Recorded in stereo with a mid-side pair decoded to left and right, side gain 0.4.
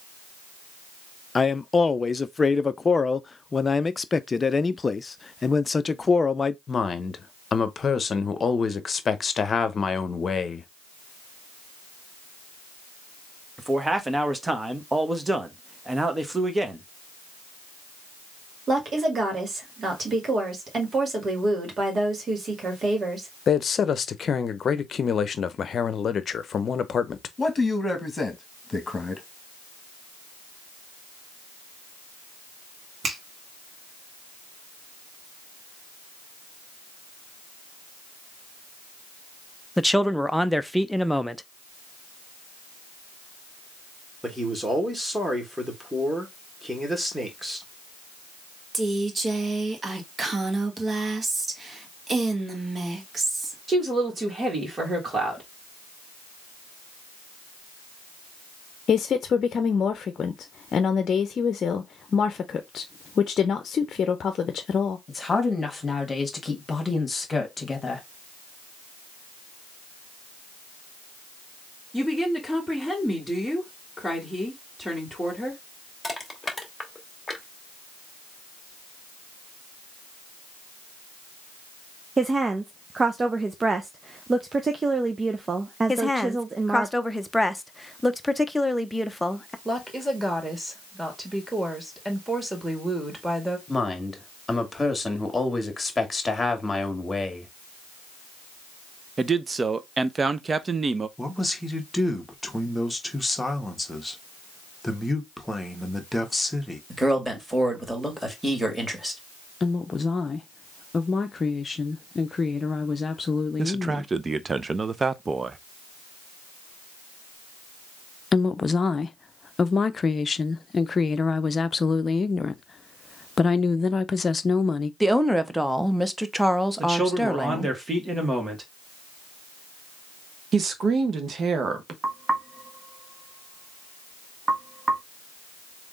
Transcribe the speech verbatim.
I am always afraid of a quarrel when I am expected at any place, and when such a quarrel might mind. I'm a person who always expects to have my own way. For half an hour's time, all was done, and out they flew again. Luck is a goddess, not to be coerced and forcibly wooed by those who seek her favors. They had set us to carrying a great accumulation of Maharan literature from one apartment. What do you represent? They cried. The children were on their feet in a moment. But he was always sorry for the poor King of the Snakes. D J Iconoblast in the mix. She was a little too heavy for her cloud. His fits were becoming more frequent, and on the days he was ill, Marfa cooked, which did not suit Fyodor Pavlovich at all. It's hard enough nowadays to keep body and skirt together. You begin to comprehend me, do you? Cried he, turning toward her. His hands, crossed over his breast, looked particularly beautiful, as his though hands, chiseled in crossed over his breast, looked particularly beautiful. Luck is a goddess, not to be coerced and forcibly wooed by the mind. I'm a person who always expects to have my own way. I did so, and found Captain Nemo. What was he to do between those two silences? The mute plain and the deaf city. The girl bent forward with a look of eager interest. And what was I? Of my creation and creator I was absolutely This attracted the attention of the fat boy. And what was I? Of my creation and creator I was absolutely ignorant. But I knew that I possessed no money. The owner of it all, Mister Charles R. Sterling. The children were on their feet in a moment. He screamed in terror.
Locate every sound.
1.4 s a man speaking: 30° left, 0.5 m
6.7 s a woman speaking: 45° left, 0.9 m
13.6 s a man speaking: 20° right, 1.2 m
18.7 s a woman speaking: 50° right, 2 m
23.5 s a man speaking: 50° left, 0.7 m
27.4 s a man speaking: 25° left, 2.5 m
33.0 s a finger snap: 45° right, 1.8 m
39.8 s a man speaking: straight ahead, 0.6 m
44.2 s a man speaking: 5° right, 2 m
48.7 s a woman speaking: 35° right, 1.8 m
53.7 s a woman speaking: 35° right, 2 m
58.9 s a woman speaking: 50° left, 0.7 m
65.1 s a woman speaking: 35° left, 1.6 m
71.9 s a woman speaking: 15° left, 1.9 m
76.0 s crushing: 20° left, 1.9 m
82.2 s a woman speaking: 30° right, 0.7 m
85.9 s a woman speaking: 5° left, 0.8 m
89.7 s a woman speaking: 10° right, 2.5 m
93.7 s a woman speaking: 20° left, 1.9 m
99.2 s a man speaking: 35° right, 0.7 m
101.2 s a man speaking: 10° left, 1.5 m
106.9 s a man speaking: 10° right, 2.5 m
109.6 s a woman speaking: 40° left, 0.7 m
113.6 s a man speaking: 35° right, 0.6 m
118.3 s a woman speaking: 40° left, 0.6 m
125.0 s a woman speaking: 5° right, 0.8 m
126.8 s a man speaking: 35° right, 2 m
130.5 s a woman speaking: 55° right, 1.3 m
132.0 s knocking: 20° right, 1.3 m